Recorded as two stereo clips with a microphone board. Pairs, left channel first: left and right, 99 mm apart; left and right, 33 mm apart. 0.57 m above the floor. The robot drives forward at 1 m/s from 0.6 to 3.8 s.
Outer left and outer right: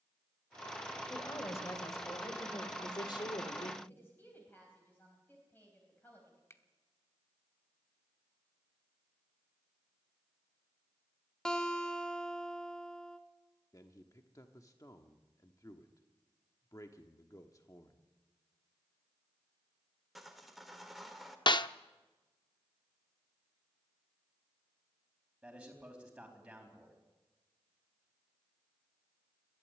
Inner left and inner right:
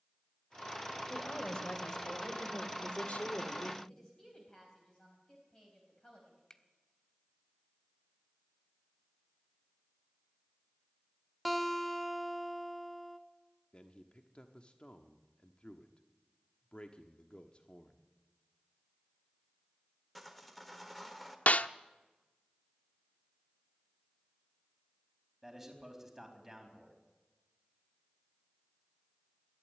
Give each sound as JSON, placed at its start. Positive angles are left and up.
{"t": 1.1, "sound": "a woman speaking", "side_deg": 25, "distance_m": 3.5}
{"t": 3.9, "sound": "a woman speaking", "side_deg": 20, "distance_m": 3.5}
{"t": 6.5, "sound": "a finger snap", "side_deg": 25, "distance_m": 1.1}
{"t": 11.4, "sound": "a guitar", "side_deg": 10, "distance_m": 1.4}
{"t": 13.7, "sound": "a man speaking", "side_deg": 35, "distance_m": 1.3}
{"t": 20.1, "sound": "sawing", "side_deg": 0, "distance_m": 2.0}
{"t": 21.5, "sound": "a snare drum", "side_deg": 50, "distance_m": 0.5}
{"t": 25.4, "sound": "a man speaking", "side_deg": -10, "distance_m": 4.0}